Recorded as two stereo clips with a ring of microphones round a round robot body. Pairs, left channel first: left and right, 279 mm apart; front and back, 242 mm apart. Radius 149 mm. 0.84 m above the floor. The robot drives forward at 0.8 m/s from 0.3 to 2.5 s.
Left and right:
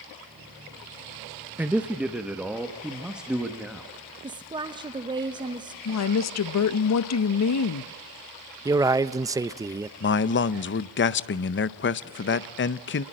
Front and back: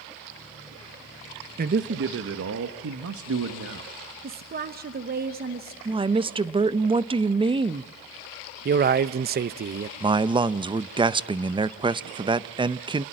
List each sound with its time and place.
1.6 s a man speaking: 170° right, 0.8 m; by 3.9 s 175° right, 1.4 m
4.2 s a woman speaking: 155° right, 0.8 m
5.8 s a woman speaking: 110° left, 0.7 m
8.7 s a man speaking: 160° right, 0.5 m
10.0 s a man speaking: 115° left, 0.7 m